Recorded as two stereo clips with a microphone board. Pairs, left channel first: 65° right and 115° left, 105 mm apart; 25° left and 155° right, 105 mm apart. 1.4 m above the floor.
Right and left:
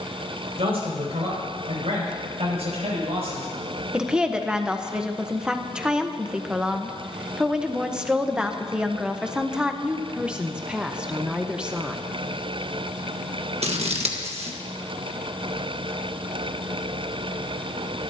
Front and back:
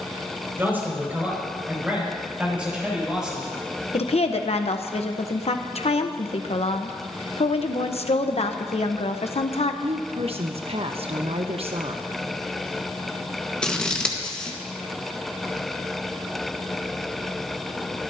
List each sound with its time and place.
0.6 s a man speaking: 130° left, 6 m; by 3.8 s 115° left, 8 m
3.9 s a woman speaking: 30° left, 1.0 m
9.8 s a woman speaking: 170° right, 1.0 m
13.6 s scissors: 105° left, 1.6 m